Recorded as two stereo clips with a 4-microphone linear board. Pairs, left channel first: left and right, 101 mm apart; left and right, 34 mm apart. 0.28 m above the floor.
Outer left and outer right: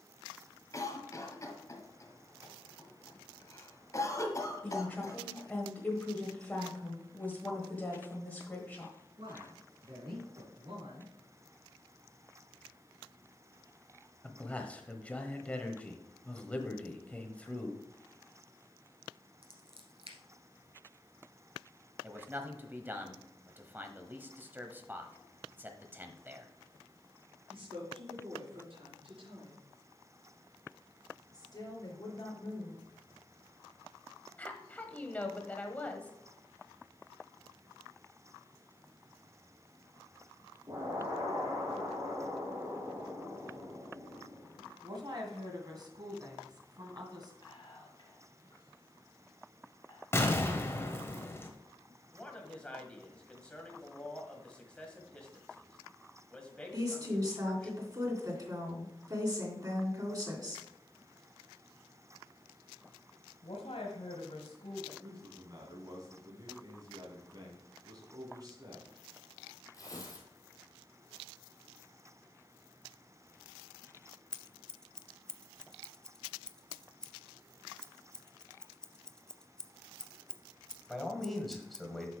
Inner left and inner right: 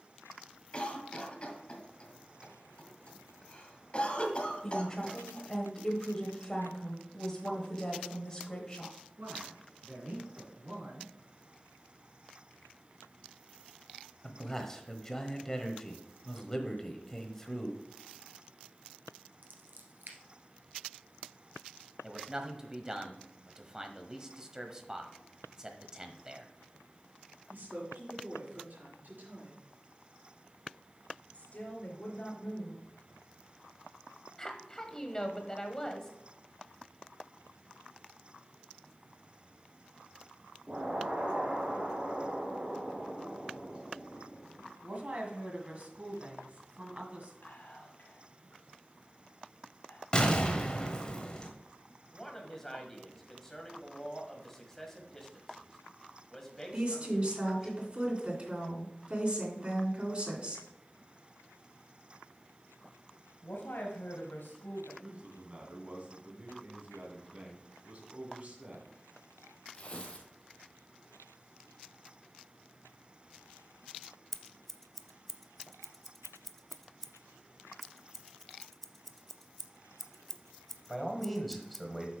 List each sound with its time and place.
0.7 s a cough: 35° left (ahead or behind), 1.6 m
4.6 s a woman speaking: 15° left (ahead or behind), 1.4 m
9.2 s a man speaking: 60° right (ahead or behind), 3.5 m
14.2 s a man speaking: 15° left (ahead or behind), 1.1 m
19.4 s scissors: 70° right (ahead or behind), 1.7 m
22.0 s a man speaking: 20° right (ahead or behind), 1.1 m
27.5 s a woman speaking: 70° right (ahead or behind), 4 m
31.3 s a woman speaking: 40° left (ahead or behind), 3.5 m
34.4 s a woman speaking: 15° left (ahead or behind), 1.2 m
40.7 s an explosion: 50° right (ahead or behind), 2 m
44.8 s a woman speaking: 45° right (ahead or behind), 2 m
47.4 s whispering: 55° left (ahead or behind), 1.8 m
50.1 s an explosion: 25° left (ahead or behind), 1.5 m
52.1 s a man speaking: 10° left (ahead or behind), 1.8 m
56.7 s a woman speaking: 40° right (ahead or behind), 3 m
63.4 s a woman speaking: 75° left (ahead or behind), 3.5 m
65.0 s a man speaking: 40° right (ahead or behind), 2 m
69.7 s tearing paper: 35° left (ahead or behind), 1.8 m
74.3 s scissors: 10° left (ahead or behind), 0.5 m
80.9 s a man speaking: centre (ahead or behind), 1.4 m